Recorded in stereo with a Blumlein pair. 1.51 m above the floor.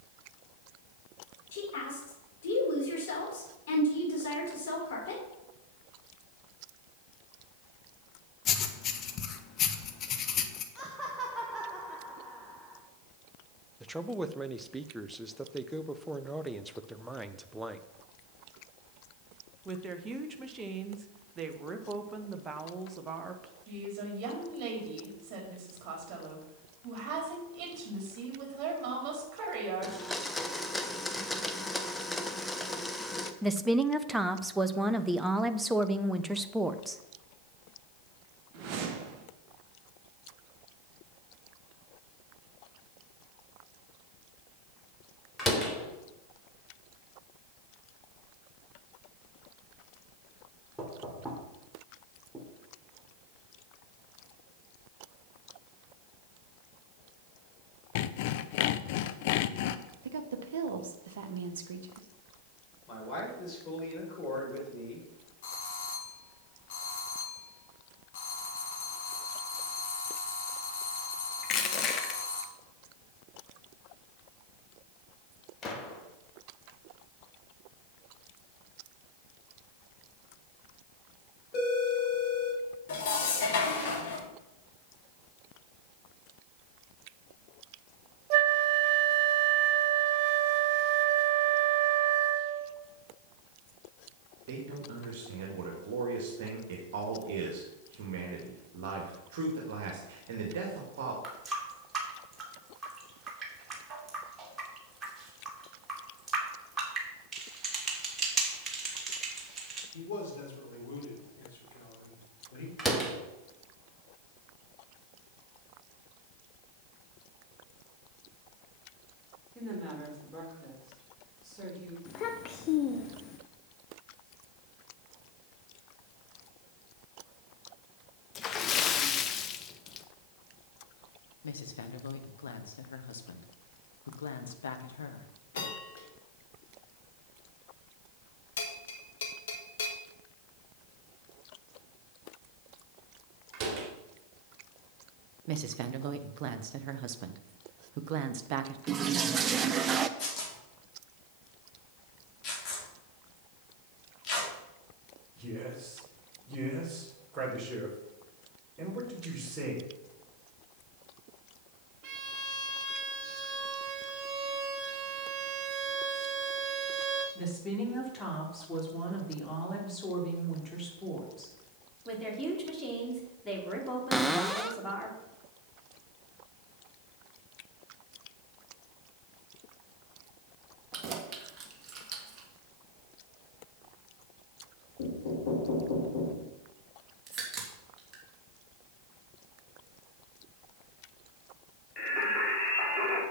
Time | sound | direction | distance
1.5 | a woman speaking | 55° left | 5 m
8.4 | writing | 30° left | 1.1 m
10.8 | laughter | 5° right | 1.4 m
13.8 | a man speaking | 5° right | 0.8 m
19.6 | a woman speaking | 20° right | 1.5 m
23.7 | a woman speaking | 40° right | 4.5 m
29.8 | a blender | 5° left | 1.0 m
33.4 | a woman speaking | 5° right | 0.8 m
38.5 | a whoosh | 40° right | 1.7 m
45.4 | a door slam | 10° left | 3 m
50.8 | knocking | 5° right | 3.5 m
58.0 | sawing | 50° left | 0.6 m
60.0 | a woman speaking | 60° right | 1.4 m
62.9 | a man speaking | 30° left | 6 m
65.4 | a doorbell | 55° left | 2.5 m
71.4 | crushing | 30° left | 1.4 m
75.6 | a gunshot | 25° left | 2.5 m
81.5 | a phone ringing | 35° left | 5.5 m
82.9 | dishes clattering | 55° left | 2 m
88.3 | a flute | 45° right | 0.7 m
94.5 | a man speaking | 55° right | 2 m
101.2 | a running tap | 20° right | 3 m
107.3 | typing on a keyboard | 20° right | 2.5 m
109.9 | a man speaking | 55° left | 4 m
112.8 | a door slam | 5° right | 2.0 m
119.5 | a woman speaking | 5° right | 5.5 m
122.0 | a child speaking | 35° left | 0.8 m
128.3 | a splash | 30° left | 0.8 m
131.4 | a woman speaking | 70° left | 1.1 m
135.5 | a bell | 60° left | 3.5 m
138.6 | a bell | 60° left | 1.4 m
143.5 | a door slam | 35° right | 3.5 m
145.5 | a woman speaking | 45° right | 1.0 m
148.9 | a toilet flushing | 25° right | 0.7 m
150.2 | tearing paper | 35° left | 4.5 m
155.4 | a man speaking | 15° right | 5 m
162.0 | a violin | 35° right | 2.5 m
167.3 | a woman speaking | 10° left | 4 m
172.1 | a woman speaking | 5° left | 4 m
174.1 | a cupboard door | straight ahead | 0.6 m
180.9 | keys jangling | 30° right | 1.8 m
185.0 | knocking | 55° left | 2.5 m
187.3 | a crack | 20° right | 3 m
192.0 | singing | 25° left | 4.5 m